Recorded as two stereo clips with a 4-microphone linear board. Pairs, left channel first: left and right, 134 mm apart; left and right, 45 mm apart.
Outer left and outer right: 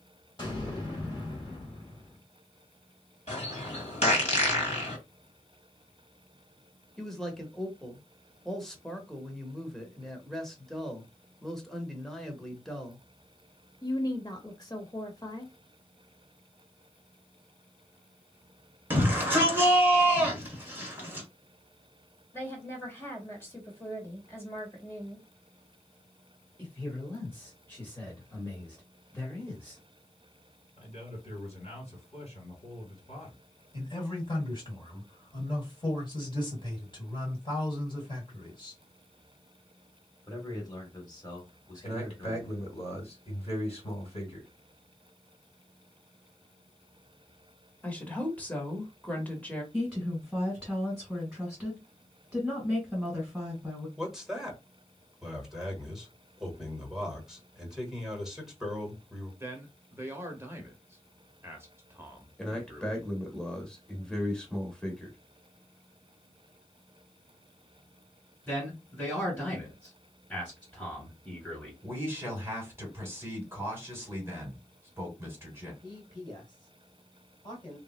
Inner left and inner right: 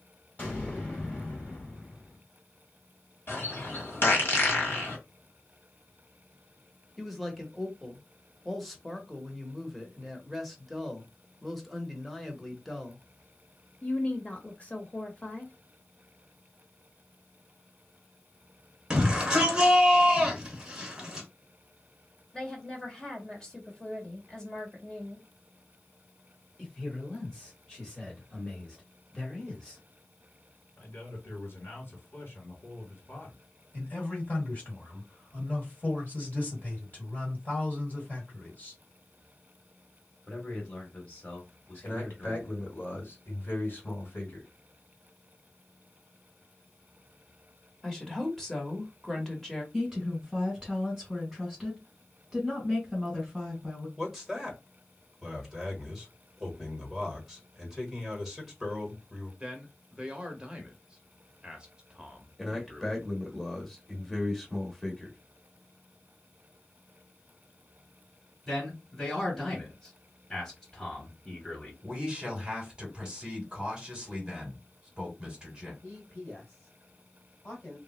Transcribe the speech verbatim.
He was like an opal, all sparkle when you move it, and at rest dull, most undeniably dull. You need not look so horrified. Come on! They had never had much superfluity, as Margaret knew. If he relents, she said, amazed, there is. I doubt if there was an ounce of flesh on the whole of his body. In every thunderstorm, enough force is dissipated to run thousands of factories. Whatever he had learned of himself was enact bag limit laws in very small figures. I should hope so, grunted Jerry. He to whom five talents were entrusted did not make them other five by which. What's that? Laughed Agnes, opening the box and taking out a six-barreled revolver. Then they are diamonds, asked Tom. Enact bag limit laws in very small figures. Then they are diamonds, asked Tom eagerly. We shall have to proceed cautiously then, spoke Mister Jim. P P S Hawkins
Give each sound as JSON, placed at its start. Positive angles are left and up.
{"t": 0.4, "sound": "an explosion", "side_deg": 35, "distance_m": 2.0}
{"t": 3.3, "sound": "a bird", "side_deg": 55, "distance_m": 1.3}
{"t": 7.0, "sound": "a man speaking", "side_deg": 0, "distance_m": 0.8}
{"t": 13.8, "sound": "a woman speaking", "side_deg": 30, "distance_m": 0.9}
{"t": 18.9, "sound": "a shout", "side_deg": -15, "distance_m": 1.4}
{"t": 22.3, "sound": "a woman speaking", "side_deg": 15, "distance_m": 1.3}
{"t": 26.6, "sound": "a man speaking", "side_deg": 15, "distance_m": 1.2}
{"t": 30.8, "sound": "a man speaking", "side_deg": 55, "distance_m": 2.0}
{"t": 33.7, "sound": "a man speaking", "side_deg": 35, "distance_m": 1.6}
{"t": 40.3, "sound": "a man speaking", "side_deg": 30, "distance_m": 1.8}
{"t": 41.8, "sound": "a man speaking", "side_deg": 50, "distance_m": 2.0}
{"t": 47.8, "sound": "a woman speaking", "side_deg": 10, "distance_m": 0.9}
{"t": 49.7, "sound": "a woman speaking", "side_deg": 0, "distance_m": 1.5}
{"t": 54.0, "sound": "a man speaking", "side_deg": -5, "distance_m": 1.2}
{"t": 59.4, "sound": "a man speaking", "side_deg": -20, "distance_m": 0.9}
{"t": 62.4, "sound": "a man speaking", "side_deg": 5, "distance_m": 1.1}
{"t": 68.5, "sound": "a man speaking", "side_deg": 10, "distance_m": 1.8}
{"t": 71.8, "sound": "a man speaking", "side_deg": -20, "distance_m": 1.5}
{"t": 75.8, "sound": "a man speaking", "side_deg": 30, "distance_m": 1.9}